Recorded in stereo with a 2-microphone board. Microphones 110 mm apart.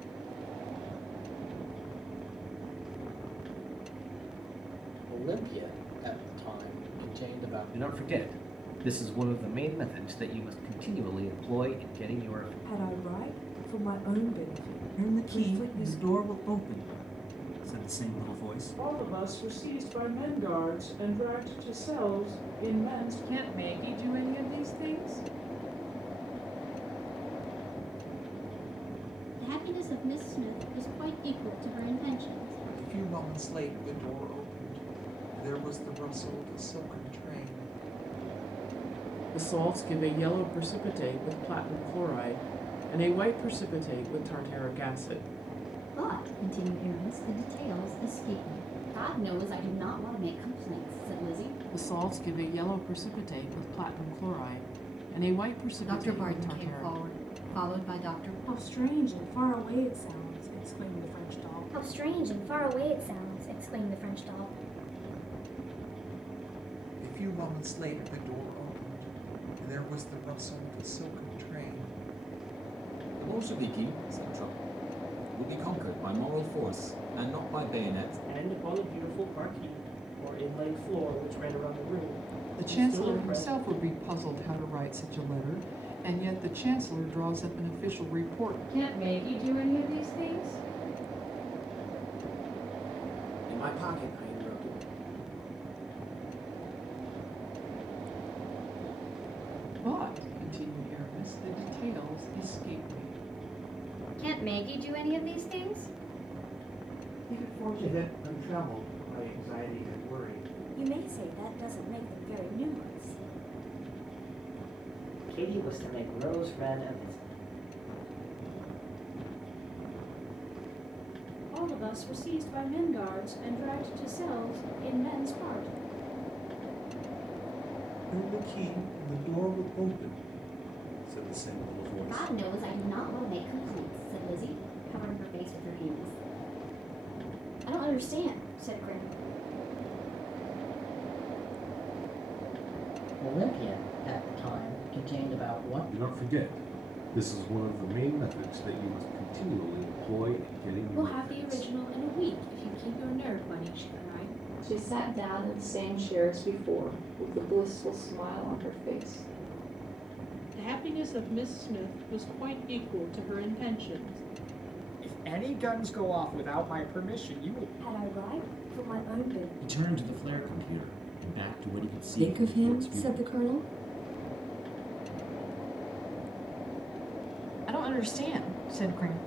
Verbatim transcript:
Olympia, at the time, contained about... Do not forget, this is one of the main methods that you must continually employ in getting your... Had I right? For my own benefit. Turn the key, and the door will open, said the same little voice. All of us were seized by men guards and dragged to cells in men's... Can't Maggie do any of these things? The happiness of Miss Smith was quite equal to her intentions. A few moments later, the door opened. There was the rustle of a silken train. The salts give a yellow precipitate with platinum chloride and a white precipitate with tartaric acid. But, continued Aaron's, the details escape me. God knows I do not want to make complaints, said Lizzie. The salts give a yellow precipitate with platinum chloride and a white precipitate Doctor Barton with tartaric. Came forward, followed by Doctor How strange and far away it sounds, exclaimed the French doll. How strange and far away it sounds, exclaimed the French doll. A few moments later, the door opened, and there was the rustle of a silken train. The Bolsheviki, said Trump, will be conquered by moral force, and not by bayonet. And upon a beautiful parquet, or inlaid floor which ran around the room. The Chancellor himself would be puzzled how to write such a letter, and yet the Chancellor draws up an official report. Can't Maggie do any of these things? In my pocket, I interrupted. But, continued Aramis, the details escape me. Can't Maggie do any of these things? He could forge ahead untroubled by anxiety and worry. You may say that doesn't make them very numerous. Katie was to make Rose red and all of us were seized by men guards and dragged to cells in men's part. Turn the key and the door will open, said the same little voice. God knows I do not want to make complaints, said Lizzie, covering her face with her hands. I don't understand, said Grim. Olympia, at the time, contained about what? Do not forget, this is one of the main methods that you must continually employ in getting your We'll have the original in a week if you keep your nerve, Bunny, she cried. She sat down in the same chair as before, with a blissful smile on her face. The happiness of Miss Smith was quite equal to her intentions. If any guns go off without my permission, you will... Had I right? For my own good. He turned to the flare computer and back to what he could see. Think of him, said the Colonel. I don't understand, said Grant.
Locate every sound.
5.1 s a man speaking: 40° right (ahead or behind), 4 m
7.7 s a man speaking: 10° right (ahead or behind), 1.2 m
12.7 s a woman speaking: 40° left (ahead or behind), 2.5 m
15.0 s a man speaking: 35° left (ahead or behind), 1.9 m
18.8 s a woman speaking: 30° right (ahead or behind), 4.5 m
23.2 s a woman speaking: 30° right (ahead or behind), 1.5 m
29.4 s a woman speaking: 25° right (ahead or behind), 3 m
32.7 s a woman speaking: 10° left (ahead or behind), 4.5 m
39.3 s a woman speaking: 25° left (ahead or behind), 2.5 m
46.0 s a woman speaking: 25° left (ahead or behind), 1.9 m
48.9 s a woman speaking: 25° right (ahead or behind), 2.5 m
51.7 s a woman speaking: 35° left (ahead or behind), 1.2 m
55.9 s a woman speaking: 15° left (ahead or behind), 3 m
58.5 s a woman speaking: 30° left (ahead or behind), 1.8 m
61.7 s a woman speaking: 10° right (ahead or behind), 3.5 m
67.0 s a woman speaking: 25° right (ahead or behind), 2.5 m
73.2 s a man speaking: 30° right (ahead or behind), 2.5 m
78.3 s a man speaking: centre (ahead or behind), 7.5 m
82.6 s a woman speaking: 25° right (ahead or behind), 1.3 m
88.7 s a woman speaking: 10° right (ahead or behind), 4.5 m
93.5 s a man speaking: 5° right (ahead or behind), 6.5 m
99.8 s a woman speaking: 20° right (ahead or behind), 1.5 m
104.2 s a woman speaking: 15° left (ahead or behind), 4 m
107.3 s a man speaking: 25° left (ahead or behind), 6.5 m
110.8 s a woman speaking: 15° right (ahead or behind), 5.5 m
115.3 s a man speaking: 10° left (ahead or behind), 6.5 m
121.5 s a woman speaking: 5° right (ahead or behind), 6 m
128.1 s a man speaking: 30° left (ahead or behind), 3.5 m
132.1 s a woman speaking: 25° left (ahead or behind), 2.5 m
137.7 s a woman speaking: 20° right (ahead or behind), 5.5 m
143.2 s a man speaking: 10° left (ahead or behind), 2 m
145.9 s a man speaking: 35° right (ahead or behind), 1.2 m
150.9 s a woman speaking: 15° left (ahead or behind), 6.5 m
154.6 s a woman speaking: 20° right (ahead or behind), 5.5 m
160.6 s a woman speaking: 10° right (ahead or behind), 5.5 m
165.0 s a man speaking: 5° left (ahead or behind), 3 m
167.8 s a woman speaking: 10° left (ahead or behind), 6 m
169.6 s a man speaking: 65° right (ahead or behind), 2.5 m
172.2 s a woman speaking: 60° right (ahead or behind), 2.5 m
177.7 s a woman speaking: 5° left (ahead or behind), 1.5 m